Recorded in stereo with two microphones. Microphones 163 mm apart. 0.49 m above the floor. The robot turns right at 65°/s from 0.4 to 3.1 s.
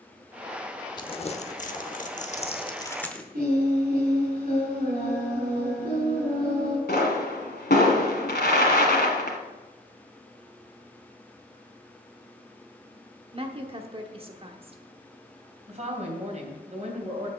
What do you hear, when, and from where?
1.0 s crumpling: 25° left (ahead or behind), 0.9 m; by 3.2 s 5° left (ahead or behind), 0.9 m
3.3 s singing: 65° right (ahead or behind), 5 m
6.9 s a pop: 85° left, 1.7 m
13.3 s a woman speaking: 35° right (ahead or behind), 1.0 m
15.7 s a woman speaking: 45° right (ahead or behind), 2.5 m